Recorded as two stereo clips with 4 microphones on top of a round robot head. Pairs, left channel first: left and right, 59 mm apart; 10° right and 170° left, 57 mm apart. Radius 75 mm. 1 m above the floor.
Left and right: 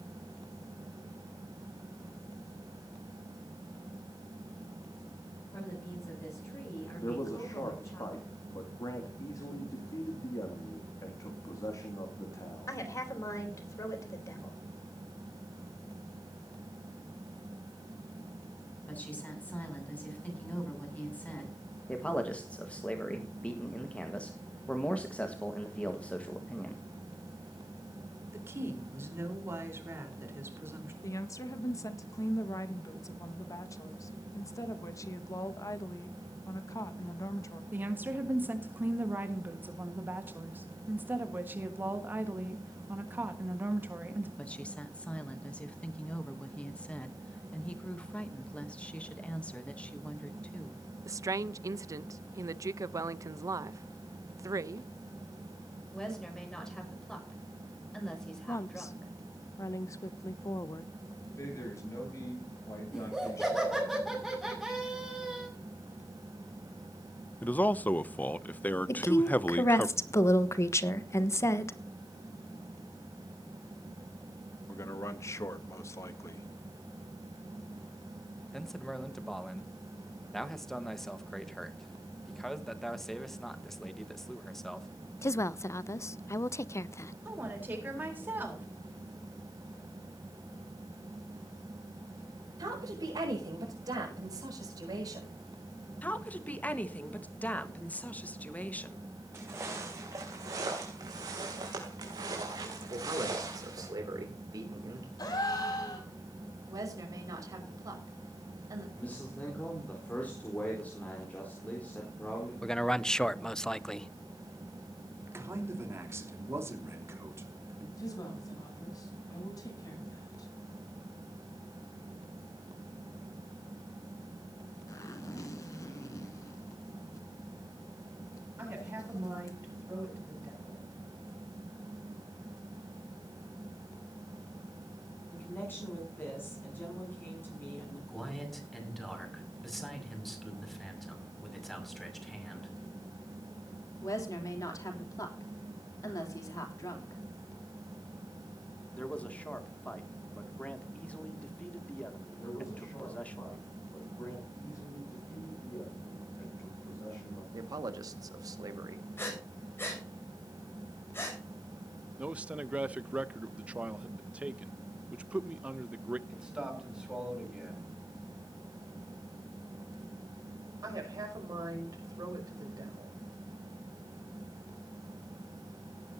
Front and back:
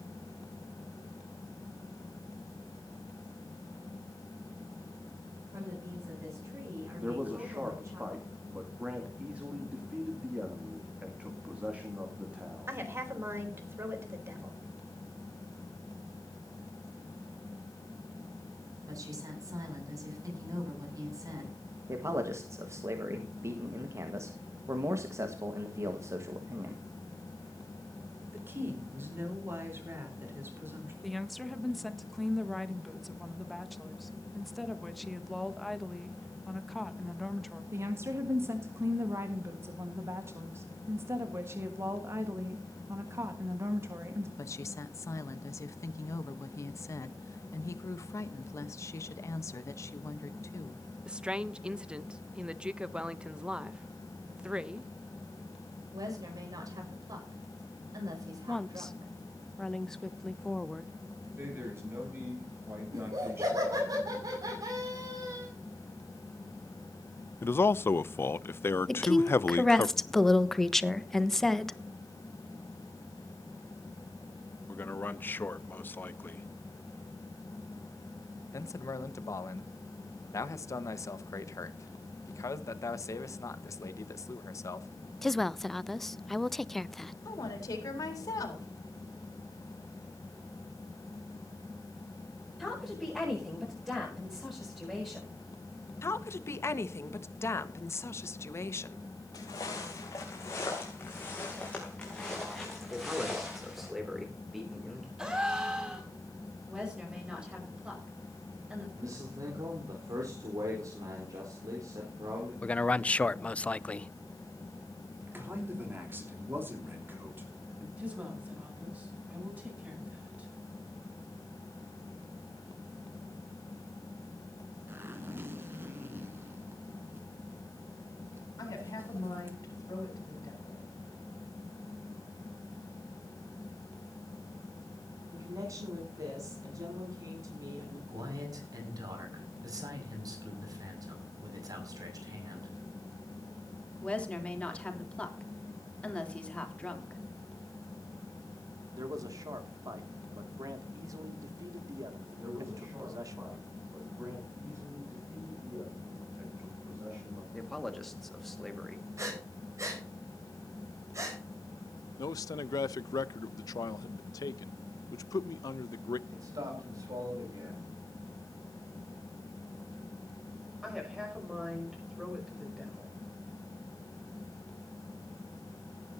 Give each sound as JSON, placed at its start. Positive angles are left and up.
{"t": 5.5, "sound": "a woman speaking", "azimuth_deg": 135, "distance_m": 8.5}
{"t": 7.0, "sound": "a man speaking", "azimuth_deg": 105, "distance_m": 2.5}
{"t": 12.7, "sound": "a woman speaking", "azimuth_deg": 125, "distance_m": 3.5}
{"t": 18.9, "sound": "a woman speaking", "azimuth_deg": 155, "distance_m": 7.0}
{"t": 21.9, "sound": "a man speaking", "azimuth_deg": 155, "distance_m": 1.5}
{"t": 28.3, "sound": "a woman speaking", "azimuth_deg": -135, "distance_m": 4.0}
{"t": 31.0, "sound": "a woman speaking", "azimuth_deg": 80, "distance_m": 1.5}
{"t": 37.7, "sound": "a woman speaking", "azimuth_deg": -145, "distance_m": 1.6}
{"t": 44.4, "sound": "a woman speaking", "azimuth_deg": 20, "distance_m": 1.0}
{"t": 51.0, "sound": "a woman speaking", "azimuth_deg": -115, "distance_m": 0.7}
{"t": 55.9, "sound": "a woman speaking", "azimuth_deg": 170, "distance_m": 6.0}
{"t": 58.5, "sound": "a woman speaking", "azimuth_deg": 70, "distance_m": 0.6}
{"t": 61.4, "sound": "a man speaking", "azimuth_deg": 125, "distance_m": 7.5}
{"t": 62.9, "sound": "laughter", "azimuth_deg": 180, "distance_m": 6.0}
{"t": 67.4, "sound": "a man speaking", "azimuth_deg": 30, "distance_m": 0.5}
{"t": 68.9, "sound": "a woman speaking", "azimuth_deg": 75, "distance_m": 1.2}
{"t": 74.7, "sound": "a man speaking", "azimuth_deg": 45, "distance_m": 1.0}
{"t": 78.5, "sound": "a man speaking", "azimuth_deg": 5, "distance_m": 1.3}
{"t": 85.2, "sound": "a woman speaking", "azimuth_deg": 75, "distance_m": 0.5}
{"t": 87.2, "sound": "a woman speaking", "azimuth_deg": -30, "distance_m": 4.0}
{"t": 92.6, "sound": "a woman speaking", "azimuth_deg": -95, "distance_m": 7.5}
{"t": 96.0, "sound": "a woman speaking", "azimuth_deg": 25, "distance_m": 1.4}
{"t": 99.3, "sound": "footsteps", "azimuth_deg": -35, "distance_m": 5.0}
{"t": 102.9, "sound": "a man speaking", "azimuth_deg": -100, "distance_m": 3.0}
{"t": 105.2, "sound": "a gasp", "azimuth_deg": 95, "distance_m": 6.5}
{"t": 106.7, "sound": "a woman speaking", "azimuth_deg": -115, "distance_m": 5.5}
{"t": 109.0, "sound": "a man speaking", "azimuth_deg": 155, "distance_m": 4.0}
{"t": 112.6, "sound": "a man speaking", "azimuth_deg": 25, "distance_m": 0.6}
{"t": 115.2, "sound": "a man speaking", "azimuth_deg": -135, "distance_m": 3.5}
{"t": 118.0, "sound": "a woman speaking", "azimuth_deg": 110, "distance_m": 8.0}
{"t": 124.9, "sound": "a zipper", "azimuth_deg": 120, "distance_m": 2.0}
{"t": 128.6, "sound": "a woman speaking", "azimuth_deg": -35, "distance_m": 7.0}
{"t": 135.3, "sound": "a woman speaking", "azimuth_deg": 145, "distance_m": 8.5}
{"t": 138.1, "sound": "a man speaking", "azimuth_deg": 175, "distance_m": 6.5}
{"t": 144.0, "sound": "a woman speaking", "azimuth_deg": 60, "distance_m": 3.0}
{"t": 148.9, "sound": "a man speaking", "azimuth_deg": 155, "distance_m": 2.5}
{"t": 152.4, "sound": "a man speaking", "azimuth_deg": 125, "distance_m": 7.0}
{"t": 157.5, "sound": "a man speaking", "azimuth_deg": -95, "distance_m": 1.8}
{"t": 159.2, "sound": "breathing", "azimuth_deg": 140, "distance_m": 6.5}
{"t": 162.2, "sound": "a man speaking", "azimuth_deg": -20, "distance_m": 0.5}
{"t": 166.3, "sound": "a man speaking", "azimuth_deg": -165, "distance_m": 6.5}
{"t": 170.8, "sound": "a woman speaking", "azimuth_deg": -105, "distance_m": 6.0}